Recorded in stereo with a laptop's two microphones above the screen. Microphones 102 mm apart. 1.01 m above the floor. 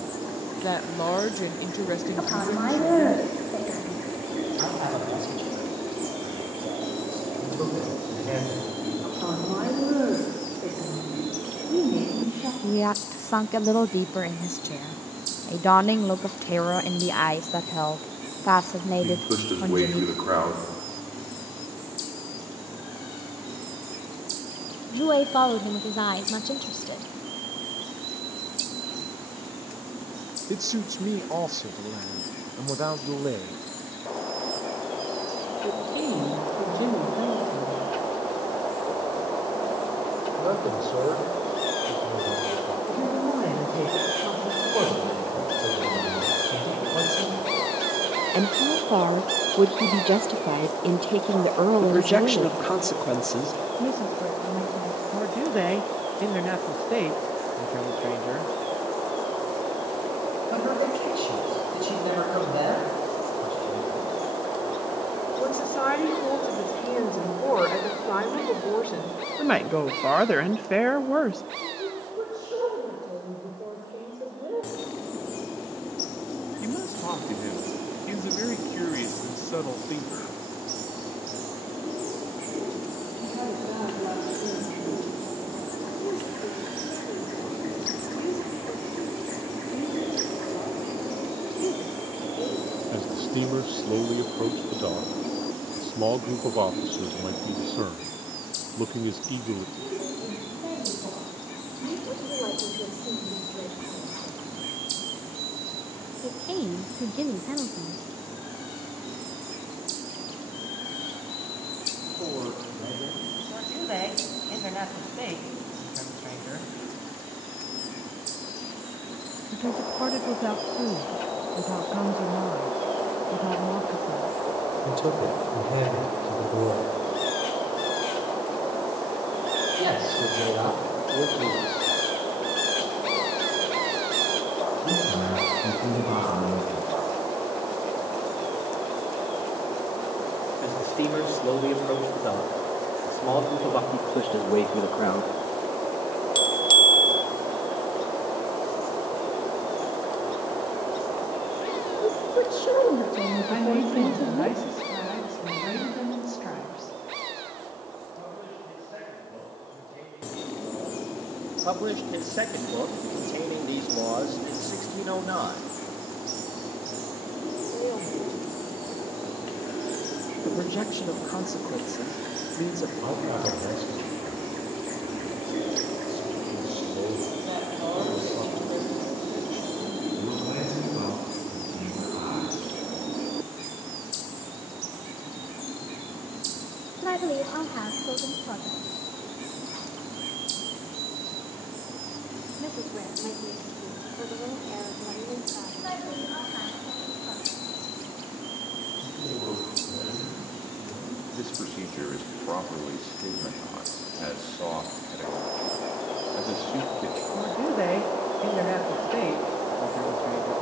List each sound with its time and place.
0.6 s a woman speaking: 35° left (ahead or behind), 0.5 m
2.2 s a woman speaking: 15° left (ahead or behind), 2.5 m
4.6 s a man speaking: 60° right (ahead or behind), 5 m
7.4 s a man speaking: 20° right (ahead or behind), 3.5 m
9.0 s a woman speaking: 30° right (ahead or behind), 3 m
12.6 s a woman speaking: 25° left (ahead or behind), 0.5 m
19.0 s a man speaking: 45° right (ahead or behind), 2.5 m
24.9 s a woman speaking: 50° left (ahead or behind), 0.6 m
30.5 s a man speaking: 35° right (ahead or behind), 0.5 m
35.6 s a woman speaking: 45° right (ahead or behind), 2 m
40.4 s a man speaking: 45° right (ahead or behind), 3 m
42.9 s a woman speaking: 25° right (ahead or behind), 3.5 m
44.6 s a man speaking: 45° right (ahead or behind), 5 m
48.3 s a woman speaking: 65° right (ahead or behind), 0.5 m
51.8 s a man speaking: 5° left (ahead or behind), 1.8 m
53.8 s a woman speaking: 25° right (ahead or behind), 1.9 m
55.1 s a man speaking: 15° right (ahead or behind), 0.6 m
60.5 s a man speaking: 55° right (ahead or behind), 6.5 m
65.4 s a woman speaking: 15° left (ahead or behind), 3 m
69.4 s a woman speaking: centre (ahead or behind), 0.7 m
71.6 s a woman speaking: 40° right (ahead or behind), 3.5 m
76.6 s a man speaking: 25° left (ahead or behind), 1.1 m
83.2 s a woman speaking: 60° right (ahead or behind), 3 m
86.0 s a woman speaking: 30° left (ahead or behind), 2.5 m
92.9 s a man speaking: 50° right (ahead or behind), 0.6 m
99.8 s a woman speaking: 50° right (ahead or behind), 7.5 m
102.0 s a woman speaking: 25° left (ahead or behind), 4 m
106.2 s a woman speaking: 10° right (ahead or behind), 0.5 m
112.0 s a man speaking: 50° right (ahead or behind), 3 m
113.5 s a man speaking: 15° right (ahead or behind), 5 m
119.5 s a woman speaking: 15° right (ahead or behind), 0.5 m
124.8 s a man speaking: 65° right (ahead or behind), 3.5 m
129.8 s a man speaking: 50° right (ahead or behind), 3 m
134.8 s a man speaking: 85° right, 8.5 m
140.6 s a man speaking: 25° left (ahead or behind), 1.8 m
143.9 s a man speaking: 60° left (ahead or behind), 0.9 m
146.3 s a bell: 50° left (ahead or behind), 0.9 m
151.8 s a woman speaking: 45° left (ahead or behind), 1.5 m
153.5 s a woman speaking: centre (ahead or behind), 8.5 m
158.2 s a man speaking: 35° right (ahead or behind), 7 m
161.7 s a man speaking: 40° right (ahead or behind), 1.1 m
167.7 s a man speaking: 60° left (ahead or behind), 1.3 m
170.4 s a man speaking: 35° left (ahead or behind), 1.2 m
173.0 s a man speaking: 75° right (ahead or behind), 5 m
177.4 s a woman speaking: 55° right (ahead or behind), 5 m
180.2 s a man speaking: 80° right, 8 m
187.0 s a woman speaking: 30° left (ahead or behind), 0.8 m
192.6 s a woman speaking: 15° right (ahead or behind), 3.5 m
195.8 s a woman speaking: 5° left (ahead or behind), 5 m
199.0 s a man speaking: 65° right (ahead or behind), 7 m
201.3 s a man speaking: 5° left (ahead or behind), 1.1 m
207.3 s a man speaking: 15° left (ahead or behind), 2.0 m